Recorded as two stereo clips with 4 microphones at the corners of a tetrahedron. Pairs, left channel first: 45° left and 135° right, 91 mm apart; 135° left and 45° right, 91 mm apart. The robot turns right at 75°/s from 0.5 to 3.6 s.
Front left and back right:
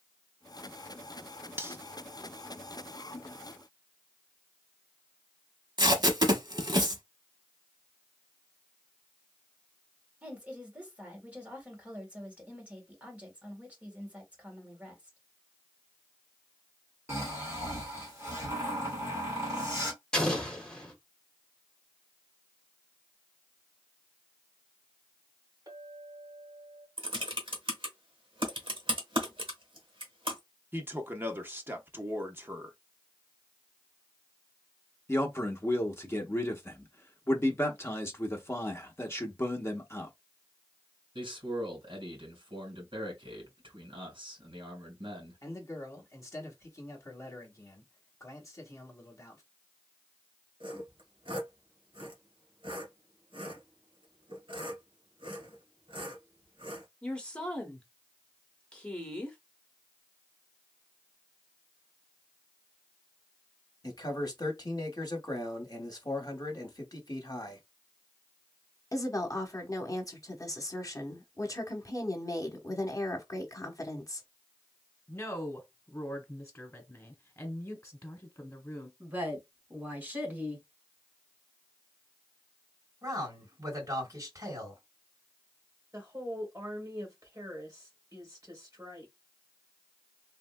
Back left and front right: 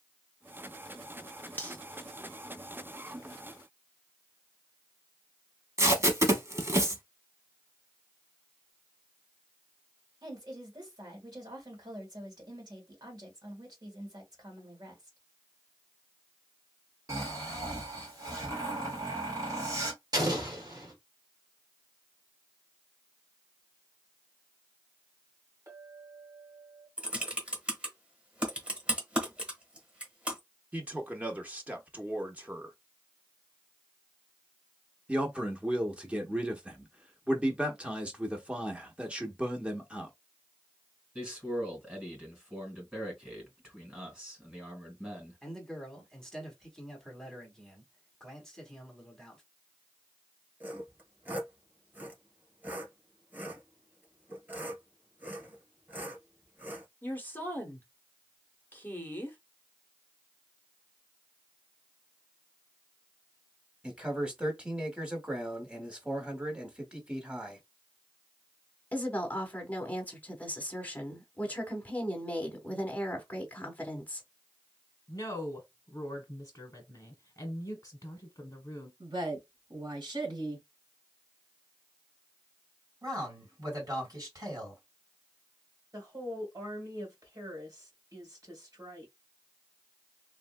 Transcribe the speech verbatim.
Hence, it is this side which is often colored so as to imitate the objects on which these insects commonly rest. He took another step towards her. The operant will to get rid of them would be baptized with a fire that should burn them up. They swirled, eddied, and formed a barricade between us and the armored men. And the girl, instead of picking up her letter again, glanced at him a little doubtful. Your son, Keith. It covers thirteen acres of ground and is four hundred fifty feet high. Isabel offered no answer to this assertion, which her companion made with an air of great confidence. No, roared Mister Redmayne, and Mewks darted from the room. But why should he? Brown, with a donkish tail. The whole army of Paris is to strike.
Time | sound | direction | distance
1.6 | cutlery clinking | 175° right | 0.6 m
5.8 | tape being pulled | 100° right | 0.8 m
10.2 | a woman speaking | 65° right | 1.7 m
17.1 | snoring | 80° right | 1.8 m
20.1 | an explosion | 35° right | 1.4 m
25.7 | a clink | 95° right | 2 m
27.0 | typing on a keyboard | 120° right | 1.1 m
30.7 | a man speaking | 95° right | 0.8 m
35.1 | a man speaking | 20° left | 0.8 m
41.1 | a man speaking | 120° right | 2.5 m
45.4 | a man speaking | 55° left | 1.1 m
50.6 | sawing | 115° right | 1.7 m
57.0 | a woman speaking | 110° left | 0.9 m
63.8 | a man speaking | 30° left | 1.0 m
68.9 | a woman speaking | 75° left | 0.9 m
75.1 | a woman speaking | 105° left | 1.1 m
79.0 | a woman speaking | 70° right | 1.8 m
83.0 | a man speaking | 90° right | 3 m
85.9 | a woman speaking | 90° right | 2 m